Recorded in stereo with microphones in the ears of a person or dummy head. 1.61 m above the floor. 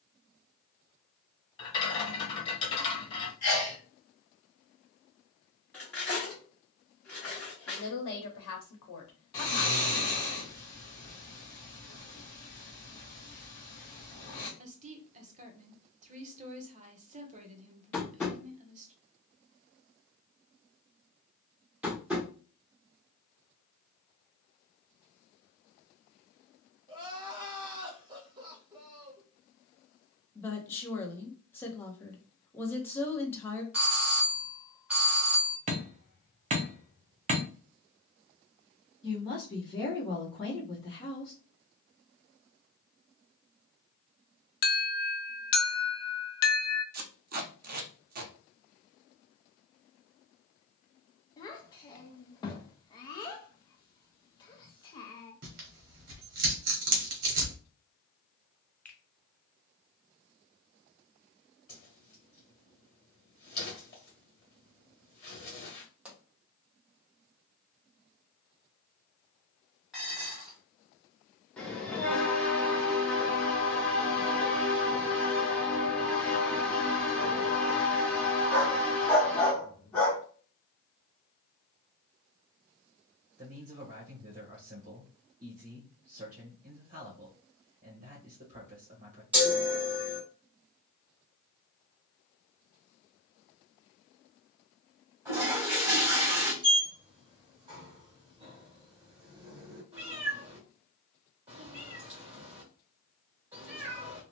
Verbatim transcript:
A little later, perhaps in court. A steep escarpment, three stories high, separated him from the pavement of the street. But surely, said Lawford, was it so entire... You must be very well acquainted with the house. The means of arriving thither are simple, easy, certain, infallible, and that is the purpose of my present.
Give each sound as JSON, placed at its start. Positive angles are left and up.
{"t": 1.6, "sound": "a rattle", "side_deg": 30, "distance_m": 0.7}
{"t": 3.4, "sound": "a sneeze", "side_deg": 65, "distance_m": 1.0}
{"t": 5.7, "sound": "cutlery clinking", "side_deg": 10, "distance_m": 0.8}
{"t": 7.7, "sound": "a woman speaking", "side_deg": 75, "distance_m": 0.8}
{"t": 9.3, "sound": "snoring", "side_deg": 20, "distance_m": 1.2}
{"t": 14.6, "sound": "a woman speaking", "side_deg": -35, "distance_m": 0.7}
{"t": 17.9, "sound": "tapping", "side_deg": 10, "distance_m": 1.0}
{"t": 21.8, "sound": "tapping", "side_deg": -5, "distance_m": 0.8}
{"t": 26.9, "sound": "crying", "side_deg": -25, "distance_m": 1.2}
{"t": 30.4, "sound": "a woman speaking", "side_deg": 15, "distance_m": 0.8}
{"t": 33.7, "sound": "a doorbell", "side_deg": -5, "distance_m": 1.4}
{"t": 35.7, "sound": "hammering", "side_deg": -40, "distance_m": 0.7}
{"t": 39.0, "sound": "a woman speaking", "side_deg": 25, "distance_m": 0.8}
{"t": 44.6, "sound": "an alarm", "side_deg": 50, "distance_m": 0.6}
{"t": 46.9, "sound": "tape being pulled", "side_deg": -45, "distance_m": 0.5}
{"t": 51.4, "sound": "a child speaking", "side_deg": 25, "distance_m": 0.6}
{"t": 55.4, "sound": "tearing paper", "side_deg": -50, "distance_m": 0.8}
{"t": 58.9, "sound": "a finger snap", "side_deg": 10, "distance_m": 0.6}
{"t": 61.7, "sound": "a whoosh", "side_deg": 30, "distance_m": 1.5}
{"t": 66.0, "sound": "a pop", "side_deg": -5, "distance_m": 1.0}
{"t": 69.9, "sound": "dishes clattering", "side_deg": 0, "distance_m": 1.7}
{"t": 71.6, "sound": "a bell", "side_deg": 10, "distance_m": 0.6}
{"t": 78.5, "sound": "a dog barking", "side_deg": 10, "distance_m": 1.4}
{"t": 83.4, "sound": "a man speaking", "side_deg": -40, "distance_m": 0.9}
{"t": 89.3, "sound": "a chime", "side_deg": -5, "distance_m": 1.8}
{"t": 95.2, "sound": "a toilet flushing", "side_deg": -15, "distance_m": 1.9}
{"t": 96.6, "sound": "a sliding door", "side_deg": -25, "distance_m": 0.7}
{"t": 99.9, "sound": "a cat meowing", "side_deg": -10, "distance_m": 1.3}